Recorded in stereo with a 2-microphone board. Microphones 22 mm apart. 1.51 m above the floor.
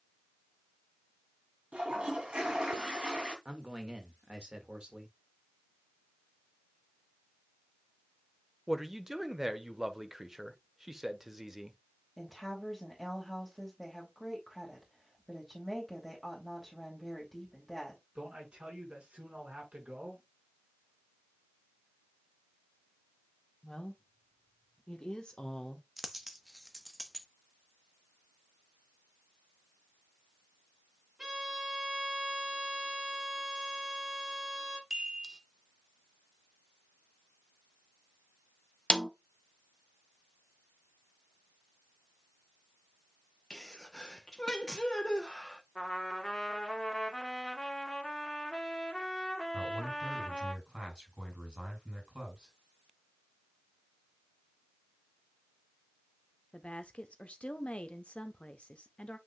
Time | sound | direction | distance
1.7 | a toilet flushing | 60° right (ahead or behind) | 2.5 m
3.5 | a man speaking | 50° right (ahead or behind) | 1.8 m
8.7 | a man speaking | 20° right (ahead or behind) | 1.1 m
12.2 | a woman speaking | centre (ahead or behind) | 2.5 m
18.1 | a man speaking | 90° right | 5 m
23.6 | a woman speaking | 50° left (ahead or behind) | 1.3 m
26.0 | a dropped coin | 15° right (ahead or behind) | 0.9 m
31.2 | a violin | 40° right (ahead or behind) | 4 m
34.9 | a chime | 25° right (ahead or behind) | 1.1 m
38.9 | a snare drum | 40° left (ahead or behind) | 0.7 m
43.5 | a sneeze | 40° left (ahead or behind) | 0.8 m
45.8 | a trumpet | 30° left (ahead or behind) | 1.8 m
49.5 | a man speaking | 45° right (ahead or behind) | 6 m
56.5 | a woman speaking | 85° left | 0.8 m